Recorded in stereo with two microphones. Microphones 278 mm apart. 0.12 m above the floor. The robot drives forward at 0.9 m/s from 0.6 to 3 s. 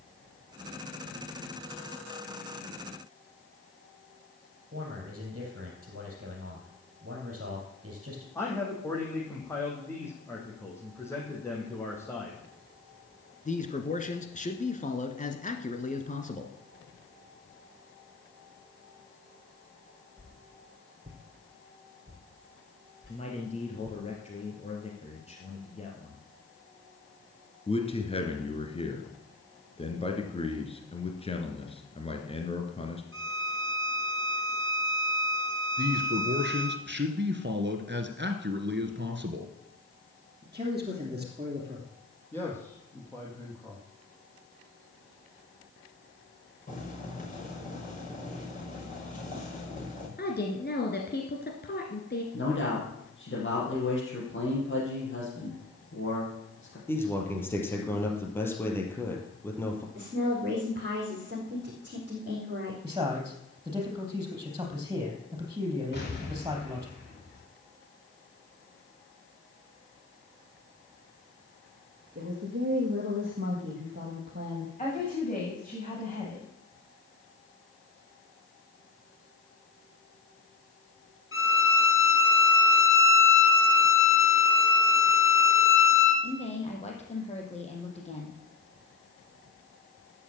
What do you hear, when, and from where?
4.7 s a man speaking: 50° right (ahead or behind), 4 m
8.3 s a man speaking: 10° left (ahead or behind), 4.5 m
13.4 s a man speaking: 25° left (ahead or behind), 1.5 m
20.2 s a whoosh: 40° right (ahead or behind), 4.5 m
23.1 s a man speaking: 25° left (ahead or behind), 2.5 m
27.7 s a man speaking: 20° left (ahead or behind), 2 m
33.1 s a violin: 45° right (ahead or behind), 0.7 m
35.8 s a man speaking: 40° right (ahead or behind), 1.7 m
40.4 s a man speaking: 20° right (ahead or behind), 3 m
42.3 s a man speaking: 10° left (ahead or behind), 4 m
46.7 s boiling: 30° left (ahead or behind), 7.5 m
50.2 s a woman speaking: 35° left (ahead or behind), 1.6 m
52.3 s a man speaking: 45° left (ahead or behind), 4.5 m
56.9 s a man speaking: 10° left (ahead or behind), 3 m
60.0 s a woman speaking: 40° right (ahead or behind), 4 m
62.8 s a man speaking: 15° right (ahead or behind), 3.5 m
65.9 s an explosion: 40° left (ahead or behind), 7.5 m
72.2 s a woman speaking: 40° right (ahead or behind), 3 m
74.8 s a woman speaking: 30° left (ahead or behind), 7.5 m
81.3 s a violin: 50° left (ahead or behind), 2.5 m
86.2 s a woman speaking: 25° left (ahead or behind), 3.5 m